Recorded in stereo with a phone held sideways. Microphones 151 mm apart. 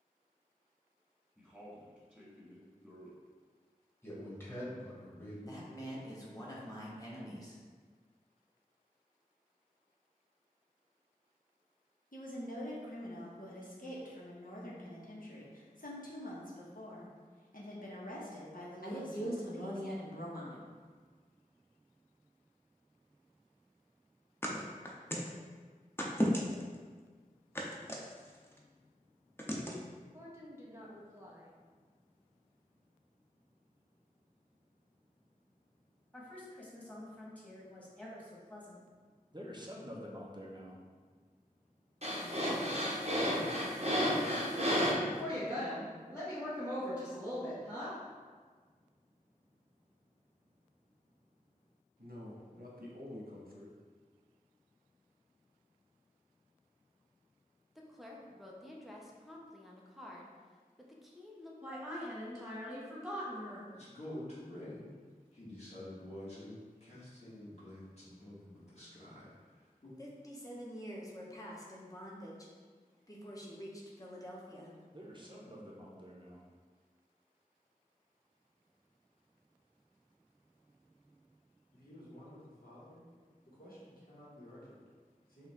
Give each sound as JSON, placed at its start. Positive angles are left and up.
{"t": 1.4, "sound": "a man speaking", "side_deg": 5, "distance_m": 1.2}
{"t": 4.0, "sound": "a man speaking", "side_deg": 15, "distance_m": 1.3}
{"t": 5.5, "sound": "a man speaking", "side_deg": 25, "distance_m": 1.0}
{"t": 12.1, "sound": "a woman speaking", "side_deg": 65, "distance_m": 1.0}
{"t": 18.8, "sound": "a woman speaking", "side_deg": 80, "distance_m": 1.0}
{"t": 24.4, "sound": "a thud", "side_deg": 15, "distance_m": 0.5}
{"t": 30.1, "sound": "a woman speaking", "side_deg": -15, "distance_m": 0.9}
{"t": 36.1, "sound": "a woman speaking", "side_deg": 10, "distance_m": 1.2}
{"t": 39.3, "sound": "a man speaking", "side_deg": -30, "distance_m": 0.7}
{"t": 42.0, "sound": "breathing", "side_deg": -45, "distance_m": 0.8}
{"t": 45.0, "sound": "a woman speaking", "side_deg": -10, "distance_m": 1.4}
{"t": 52.0, "sound": "a man speaking", "side_deg": -85, "distance_m": 0.9}
{"t": 57.8, "sound": "a woman speaking", "side_deg": 0, "distance_m": 0.6}
{"t": 61.6, "sound": "a woman speaking", "side_deg": -5, "distance_m": 1.1}
{"t": 63.7, "sound": "a man speaking", "side_deg": 45, "distance_m": 1.8}
{"t": 70.0, "sound": "a woman speaking", "side_deg": 25, "distance_m": 0.8}
{"t": 74.9, "sound": "a man speaking", "side_deg": -30, "distance_m": 0.7}
{"t": 81.7, "sound": "a man speaking", "side_deg": 75, "distance_m": 1.3}